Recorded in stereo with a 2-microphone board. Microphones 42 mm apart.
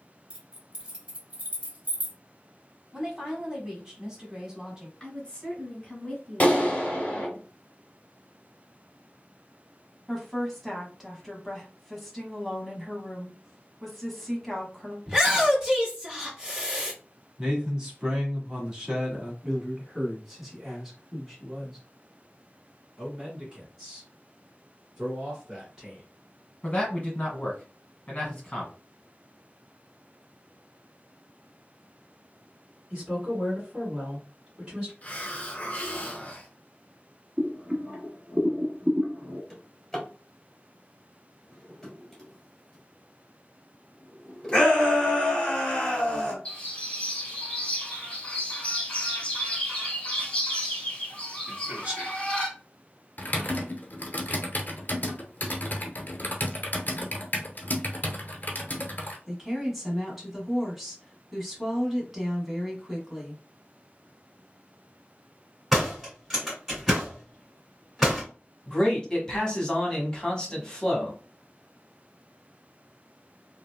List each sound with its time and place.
0.3 s keys jangling: 15° right (ahead or behind), 1.2 m; by 2.1 s 40° right (ahead or behind), 1.0 m
2.9 s a woman speaking: 15° right (ahead or behind), 1.3 m
5.0 s a woman speaking: 20° left (ahead or behind), 1.5 m
6.4 s a clap: 30° left (ahead or behind), 1.1 m
10.1 s a woman speaking: centre (ahead or behind), 1.1 m
15.1 s a shout: 15° right (ahead or behind), 1.7 m
17.4 s a man speaking: 15° right (ahead or behind), 1.2 m
19.4 s a man speaking: 5° right (ahead or behind), 1.3 m
23.0 s a man speaking: 10° right (ahead or behind), 1.9 m
26.6 s a man speaking: 30° left (ahead or behind), 1.3 m
32.9 s a woman speaking: 20° right (ahead or behind), 1.9 m
35.0 s a hiss: 35° left (ahead or behind), 0.8 m
37.4 s boiling: 20° right (ahead or behind), 0.8 m
39.5 s a drawer: 5° left (ahead or behind), 1.7 m
44.5 s a shout: 25° left (ahead or behind), 1.2 m
46.5 s a bird: 25° left (ahead or behind), 1.9 m
51.5 s a man speaking: 35° right (ahead or behind), 1.7 m
53.2 s typing on a keyboard: 45° left (ahead or behind), 0.8 m
59.3 s a woman speaking: 5° right (ahead or behind), 1.2 m
65.7 s a door slam: 5° right (ahead or behind), 1.8 m
68.7 s a man speaking: 20° left (ahead or behind), 1.1 m